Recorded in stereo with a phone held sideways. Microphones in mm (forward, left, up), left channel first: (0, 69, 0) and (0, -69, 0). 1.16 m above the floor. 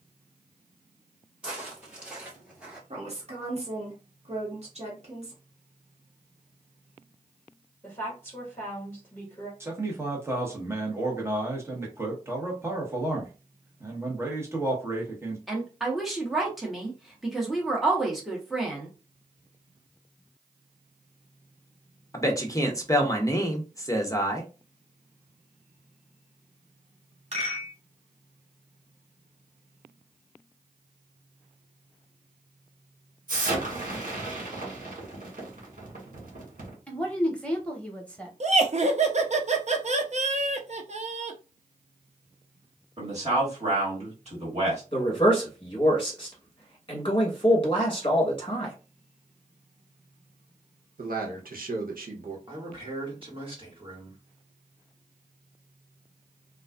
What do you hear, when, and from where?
1.4 s footsteps: 10° right (ahead or behind), 1.6 m; by 2.8 s 5° right (ahead or behind), 1.1 m
2.9 s a woman speaking: 45° right (ahead or behind), 1.1 m
7.8 s a woman speaking: 20° left (ahead or behind), 1.2 m
9.6 s a man speaking: 15° right (ahead or behind), 1.0 m
15.5 s a woman speaking: centre (ahead or behind), 0.9 m
22.1 s a man speaking: 25° left (ahead or behind), 0.7 m
27.3 s a rattle: 50° right (ahead or behind), 1.0 m
33.3 s an explosion: 70° right (ahead or behind), 1.4 m
36.9 s a woman speaking: 10° left (ahead or behind), 0.6 m
38.4 s laughter: 50° right (ahead or behind), 0.5 m
43.0 s a man speaking: 50° right (ahead or behind), 1.5 m
44.9 s a man speaking: 35° left (ahead or behind), 1.2 m
51.0 s a man speaking: 85° right, 0.8 m
52.5 s a man speaking: 35° right (ahead or behind), 1.4 m